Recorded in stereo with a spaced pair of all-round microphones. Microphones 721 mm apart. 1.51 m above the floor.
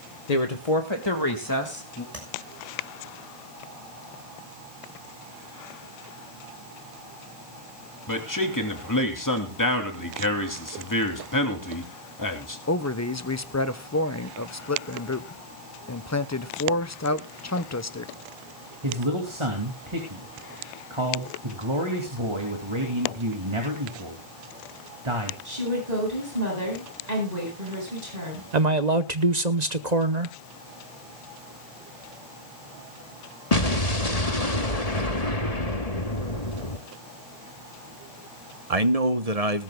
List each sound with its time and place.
0.3 s a woman speaking: 70° left (ahead or behind), 1.2 m; by 2.0 s 20° left (ahead or behind), 2.5 m
2.1 s tapping: 60° right (ahead or behind), 6 m
8.1 s a man speaking: 25° left (ahead or behind), 2.5 m
12.7 s a man speaking: 25° left (ahead or behind), 1.0 m
18.8 s a man speaking: 45° right (ahead or behind), 2.5 m
25.4 s a woman speaking: 80° right, 9.5 m
28.5 s a man speaking: 75° right (ahead or behind), 1.0 m
33.5 s an explosion: 60° left (ahead or behind), 1.7 m
38.7 s a man speaking: 60° right (ahead or behind), 1.0 m